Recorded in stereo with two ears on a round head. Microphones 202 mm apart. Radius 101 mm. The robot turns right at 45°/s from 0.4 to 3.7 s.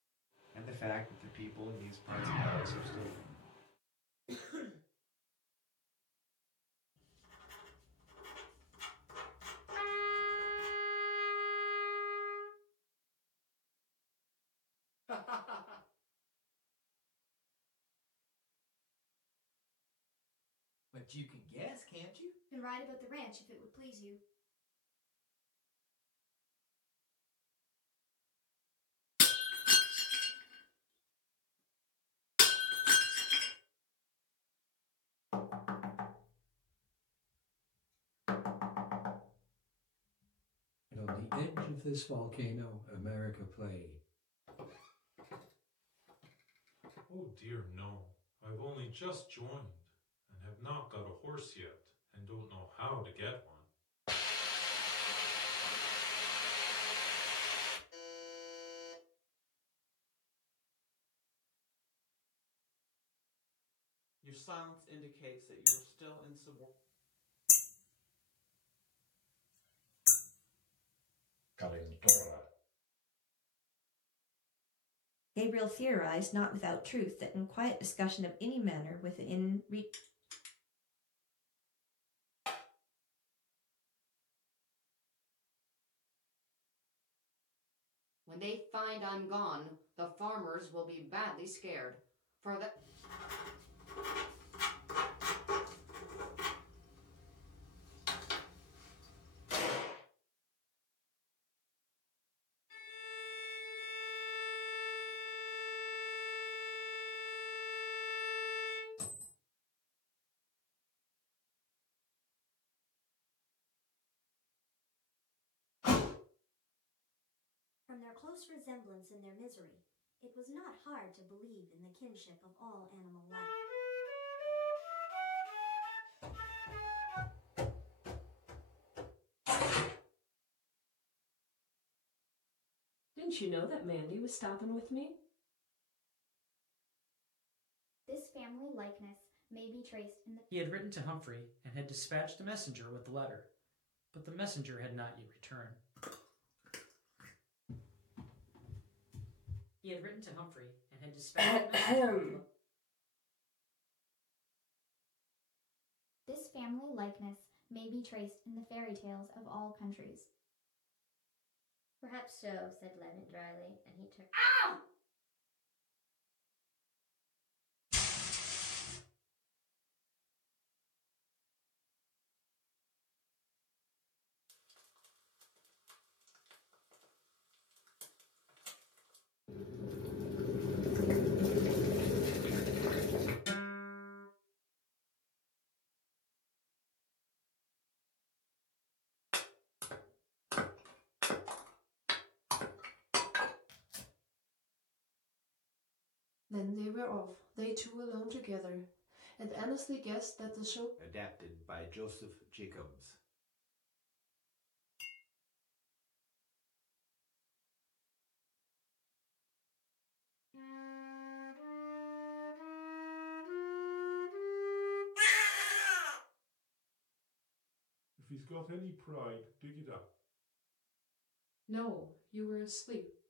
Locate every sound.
0.5 s a man speaking: 150° left, 0.9 m; by 3.1 s 95° right, 0.9 m
2.1 s a whoosh: 135° left, 1.3 m; by 3.4 s 165° right, 1.3 m
4.3 s a cough: 20° right (ahead or behind), 0.6 m
7.0 s writing: 30° left (ahead or behind), 1.0 m
9.8 s a trumpet: 60° left (ahead or behind), 1.9 m
15.1 s laughter: 55° left (ahead or behind), 1.7 m
20.9 s a man speaking: 65° left (ahead or behind), 1.3 m
22.5 s a woman speaking: 45° left (ahead or behind), 1.3 m
29.2 s breaking glass: 40° left (ahead or behind), 1.1 m
35.3 s knocking: 60° left (ahead or behind), 0.5 m
40.9 s a man speaking: 35° left (ahead or behind), 1.2 m
44.5 s footsteps: 35° left (ahead or behind), 1.5 m; by 47.0 s 25° left (ahead or behind), 1.0 m
47.1 s a man speaking: 60° left (ahead or behind), 1.4 m
54.1 s a hiss: 20° left (ahead or behind), 0.5 m
57.9 s a buzzer: 55° left (ahead or behind), 1.4 m
64.2 s a woman speaking: 20° left (ahead or behind), 1.0 m
65.7 s hammering: 40° left (ahead or behind), 0.5 m
71.6 s a man speaking: 50° right (ahead or behind), 1.0 m
75.4 s a woman speaking: 35° left (ahead or behind), 0.6 m
79.9 s crushing: 70° left (ahead or behind), 1.6 m
82.5 s tapping: 5° left (ahead or behind), 0.8 m
88.3 s a woman speaking: 30° right (ahead or behind), 0.9 m
92.8 s writing: 45° left (ahead or behind), 1.1 m
99.5 s a gunshot: 30° left (ahead or behind), 0.9 m
102.7 s a violin: 65° left (ahead or behind), 1.5 m
109.0 s a dropped coin: 70° left (ahead or behind), 1.4 m
115.8 s a thud: 70° left (ahead or behind), 1.5 m
117.9 s a woman speaking: 55° left (ahead or behind), 1.8 m
123.3 s a flute: 65° left (ahead or behind), 1.4 m
126.2 s running footsteps: 10° left (ahead or behind), 1.1 m; by 129.1 s 35° left (ahead or behind), 1.4 m
129.5 s tearing paper: 75° left (ahead or behind), 1.1 m
133.2 s a woman speaking: 50° left (ahead or behind), 1.7 m
138.1 s a woman speaking: 15° right (ahead or behind), 1.0 m
140.5 s a man speaking: 45° right (ahead or behind), 0.6 m
146.0 s chewing: 5° left (ahead or behind), 0.7 m
147.7 s a cupboard door: 55° left (ahead or behind), 0.9 m
149.8 s a man speaking: 55° left (ahead or behind), 1.5 m
151.4 s throat clearing: 40° left (ahead or behind), 1.3 m
156.3 s a woman speaking: 20° left (ahead or behind), 0.6 m
162.0 s a woman speaking: 10° left (ahead or behind), 0.6 m
164.3 s a shout: 40° right (ahead or behind), 1.0 m
167.9 s frying: 60° left (ahead or behind), 1.5 m
174.5 s frying: 25° right (ahead or behind), 1.1 m
179.5 s boiling: 20° left (ahead or behind), 0.6 m
183.5 s a guitar: 60° left (ahead or behind), 1.7 m
189.3 s chopping: 10° right (ahead or behind), 0.6 m
193.7 s tearing paper: 20° left (ahead or behind), 0.7 m
196.5 s a woman speaking: 15° right (ahead or behind), 0.9 m
201.0 s a man speaking: 10° right (ahead or behind), 0.6 m
205.0 s a clink: 85° left, 1.4 m
210.5 s a flute: 50° left (ahead or behind), 0.5 m
215.2 s a baby crying: 65° left (ahead or behind), 1.5 m
218.2 s a man speaking: 35° right (ahead or behind), 1.0 m
221.7 s a woman speaking: 55° left (ahead or behind), 1.5 m